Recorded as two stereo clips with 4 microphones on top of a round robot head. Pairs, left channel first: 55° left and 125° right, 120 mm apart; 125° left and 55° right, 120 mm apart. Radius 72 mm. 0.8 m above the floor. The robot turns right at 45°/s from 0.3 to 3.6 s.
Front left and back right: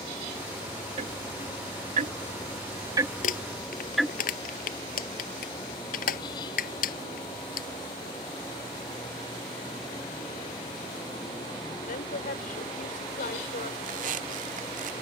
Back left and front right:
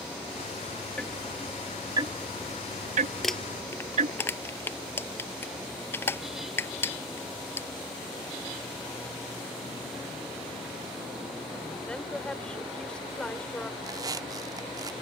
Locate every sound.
1.0 s ticking: 155° right; by 4.2 s 35° right
3.2 s crumpling: 35° left; by 7.7 s 55° left
11.8 s a woman speaking: 45° left
13.8 s a squeak: 115° right